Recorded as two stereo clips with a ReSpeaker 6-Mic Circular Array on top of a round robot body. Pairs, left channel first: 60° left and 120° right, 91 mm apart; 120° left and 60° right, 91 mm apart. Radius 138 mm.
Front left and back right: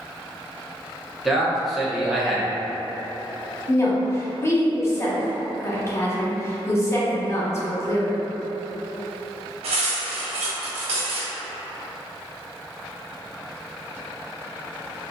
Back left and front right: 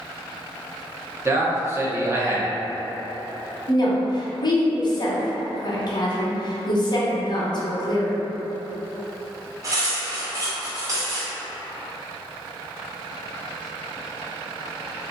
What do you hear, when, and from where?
1.2 s a man speaking: 35° right, 1.0 m
3.7 s a woman speaking: 110° left, 1.0 m
9.6 s cutlery clinking: 115° right, 0.7 m